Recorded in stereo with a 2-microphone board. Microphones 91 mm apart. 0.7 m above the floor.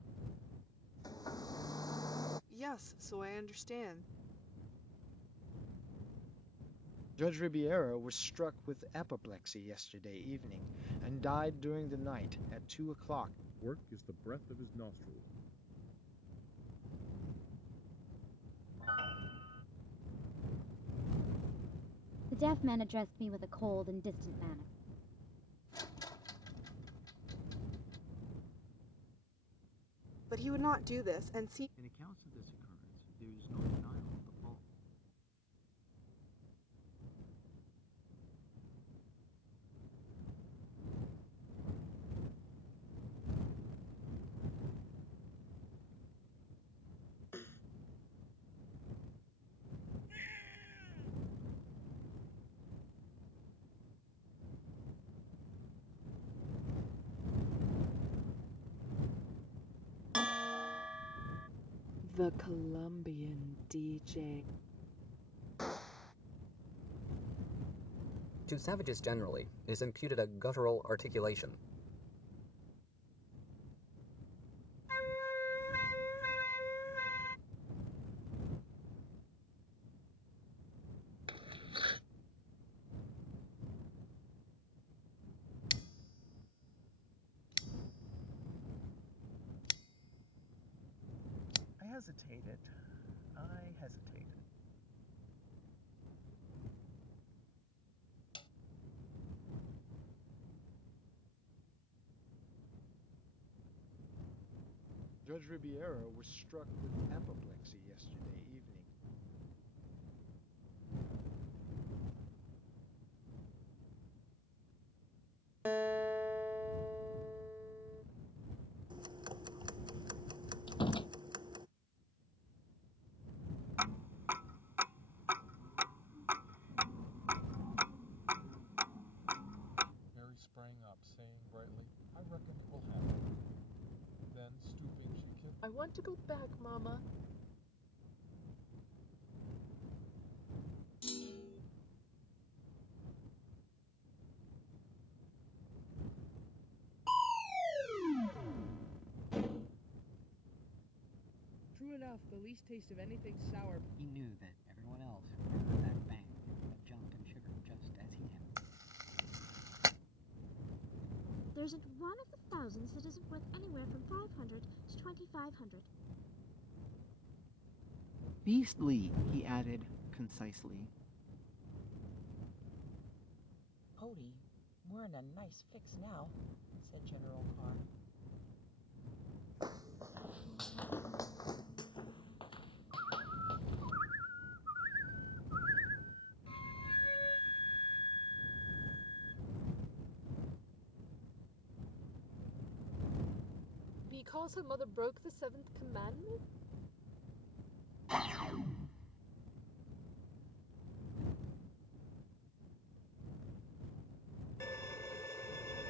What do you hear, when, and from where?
1.0 s a hair dryer: 45° left (ahead or behind)
2.5 s a woman speaking: centre (ahead or behind)
7.2 s a man speaking: 5° right (ahead or behind)
13.6 s a man speaking: 30° left (ahead or behind)
18.8 s a piano: 80° right
22.3 s a woman speaking: 50° right (ahead or behind)
25.7 s a rattle: 45° left (ahead or behind)
30.3 s a woman speaking: 45° right (ahead or behind)
31.8 s a man speaking: 20° left (ahead or behind)
47.3 s a snare drum: 25° left (ahead or behind)
50.1 s a baby crying: 25° right (ahead or behind)
60.1 s a bell: 10° right (ahead or behind)
62.0 s a woman speaking: 10° right (ahead or behind)
65.6 s a gunshot: 5° left (ahead or behind)
68.5 s a man speaking: 40° left (ahead or behind)
74.9 s a flute: 30° left (ahead or behind)
81.3 s a door slam: 75° right (ahead or behind)
85.7 s scissors: 65° left (ahead or behind)
91.8 s a woman speaking: 30° right (ahead or behind)
98.3 s a snare drum: 75° left (ahead or behind)
105.3 s a man speaking: 15° right (ahead or behind)
115.7 s a guitar: 20° right (ahead or behind)
118.9 s ticking: 60° right (ahead or behind)
120.7 s a door slam: 65° left (ahead or behind)
123.8 s ticking: 25° right (ahead or behind)
130.1 s a man speaking: 80° right
135.6 s a woman speaking: 50° left (ahead or behind)
141.0 s a clunk: 90° left
147.1 s crushing: centre (ahead or behind)
151.8 s a woman speaking: 10° right (ahead or behind)
154.0 s a man speaking: 15° right (ahead or behind)
158.6 s chewing: 40° right (ahead or behind)
161.6 s a woman speaking: 50° left (ahead or behind)
168.5 s a man speaking: 15° right (ahead or behind)
174.0 s a woman speaking: 80° left
179.6 s footsteps: 55° right (ahead or behind); by 183.9 s 75° left (ahead or behind)
182.9 s a bird: 50° right (ahead or behind)
186.5 s a flute: 85° left
194.0 s a woman speaking: 65° right (ahead or behind)
198.1 s a whoosh: 10° right (ahead or behind)
204.6 s a violin: 30° left (ahead or behind)